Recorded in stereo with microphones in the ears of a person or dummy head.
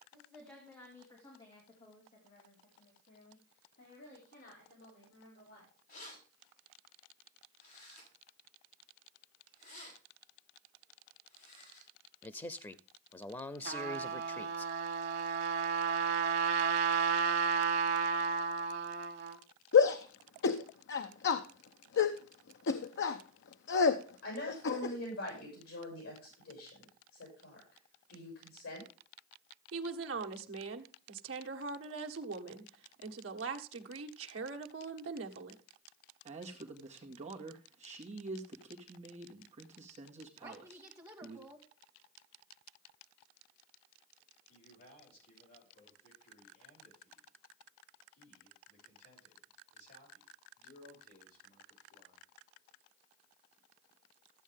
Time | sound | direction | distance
0.1 | a woman speaking | centre (ahead or behind) | 2.5 m
5.9 | keys jangling | 55° left (ahead or behind) | 8 m
12.2 | a man speaking | 15° left (ahead or behind) | 0.5 m
13.7 | a trumpet | 70° right (ahead or behind) | 1.4 m
19.7 | a shout | 65° left (ahead or behind) | 0.7 m
24.2 | a woman speaking | 75° left (ahead or behind) | 6.5 m
29.7 | a woman speaking | 80° right | 1.5 m
36.2 | a man speaking | 35° right (ahead or behind) | 1.6 m
40.4 | a woman speaking | 15° right (ahead or behind) | 2.5 m
44.5 | a man speaking | 50° left (ahead or behind) | 8 m
50.6 | a man speaking | 55° left (ahead or behind) | 9 m